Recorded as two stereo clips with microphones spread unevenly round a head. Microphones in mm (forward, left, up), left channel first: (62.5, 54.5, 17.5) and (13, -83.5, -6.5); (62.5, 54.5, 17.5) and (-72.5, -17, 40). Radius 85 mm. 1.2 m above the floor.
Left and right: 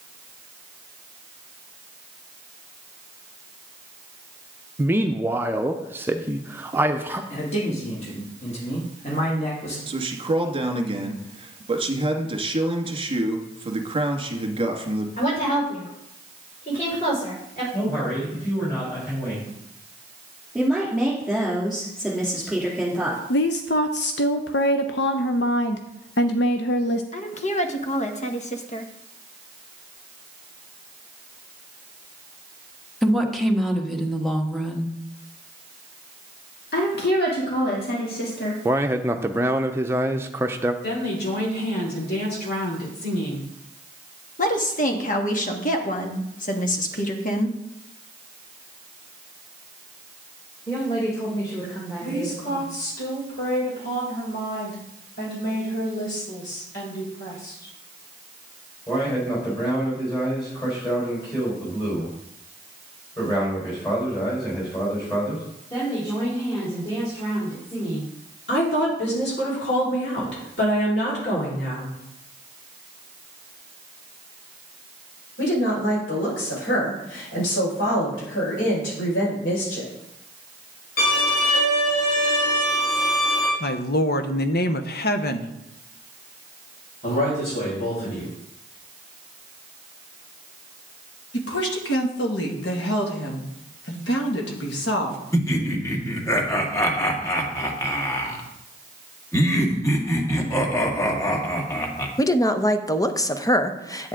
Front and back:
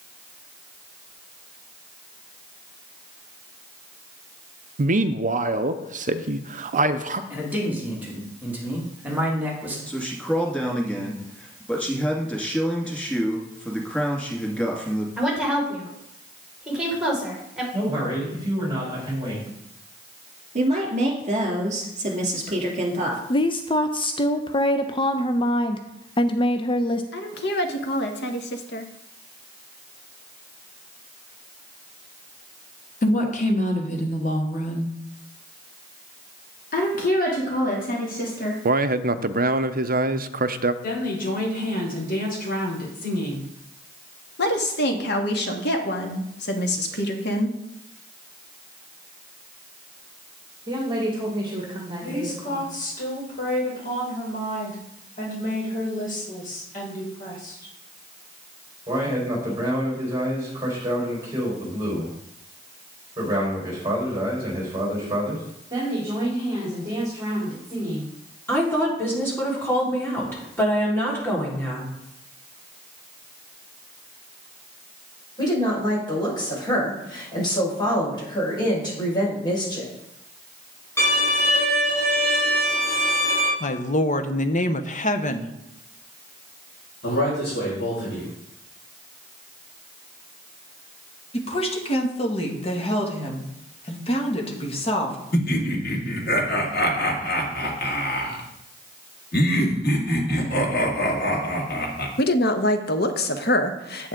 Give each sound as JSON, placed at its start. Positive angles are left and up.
{"t": 4.8, "sound": "a man speaking", "azimuth_deg": -170, "distance_m": 0.5}
{"t": 7.3, "sound": "a man speaking", "azimuth_deg": 125, "distance_m": 2.0}
{"t": 9.9, "sound": "a man speaking", "azimuth_deg": -55, "distance_m": 1.8}
{"t": 15.2, "sound": "a woman speaking", "azimuth_deg": 120, "distance_m": 5.0}
{"t": 17.7, "sound": "a man speaking", "azimuth_deg": 140, "distance_m": 5.5}
{"t": 20.6, "sound": "a woman speaking", "azimuth_deg": 160, "distance_m": 3.0}
{"t": 23.3, "sound": "a woman speaking", "azimuth_deg": 90, "distance_m": 0.5}
{"t": 27.1, "sound": "a woman speaking", "azimuth_deg": 25, "distance_m": 1.3}
{"t": 33.0, "sound": "a woman speaking", "azimuth_deg": -20, "distance_m": 1.5}
{"t": 36.7, "sound": "a woman speaking", "azimuth_deg": 55, "distance_m": 2.5}
{"t": 38.6, "sound": "a man speaking", "azimuth_deg": 180, "distance_m": 0.6}
{"t": 40.8, "sound": "a woman speaking", "azimuth_deg": 60, "distance_m": 3.5}
{"t": 44.4, "sound": "a woman speaking", "azimuth_deg": 35, "distance_m": 1.6}
{"t": 50.7, "sound": "a woman speaking", "azimuth_deg": 145, "distance_m": 1.9}
{"t": 52.0, "sound": "a woman speaking", "azimuth_deg": 65, "distance_m": 5.5}
{"t": 58.9, "sound": "a man speaking", "azimuth_deg": 135, "distance_m": 4.5}
{"t": 65.7, "sound": "a woman speaking", "azimuth_deg": 140, "distance_m": 3.5}
{"t": 68.5, "sound": "a woman speaking", "azimuth_deg": 105, "distance_m": 4.0}
{"t": 75.4, "sound": "a woman speaking", "azimuth_deg": 90, "distance_m": 5.0}
{"t": 81.0, "sound": "a violin", "azimuth_deg": 105, "distance_m": 5.5}
{"t": 83.6, "sound": "a woman speaking", "azimuth_deg": 55, "distance_m": 0.8}
{"t": 87.0, "sound": "a man speaking", "azimuth_deg": 45, "distance_m": 5.0}
{"t": 91.3, "sound": "a woman speaking", "azimuth_deg": 75, "distance_m": 2.0}
{"t": 95.3, "sound": "laughter", "azimuth_deg": 0, "distance_m": 2.0}
{"t": 102.2, "sound": "a woman speaking", "azimuth_deg": 0, "distance_m": 0.8}